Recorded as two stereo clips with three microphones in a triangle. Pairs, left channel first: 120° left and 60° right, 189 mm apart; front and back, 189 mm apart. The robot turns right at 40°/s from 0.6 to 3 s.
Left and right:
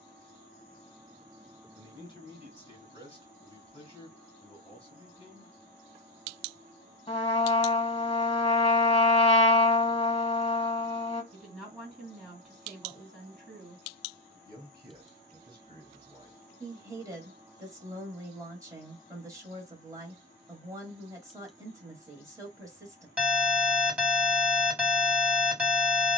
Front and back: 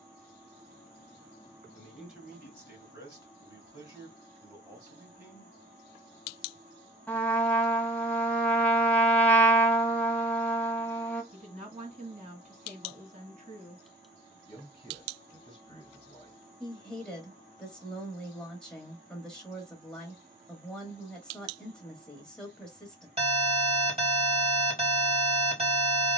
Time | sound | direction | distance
1.7 | a man speaking | 85° left | 1.4 m
7.1 | a trumpet | 75° left | 0.8 m
11.3 | a woman speaking | 150° right | 2.0 m
14.4 | a man speaking | 25° right | 1.7 m
16.6 | a woman speaking | 75° right | 1.0 m
23.2 | an alarm | 140° right | 1.5 m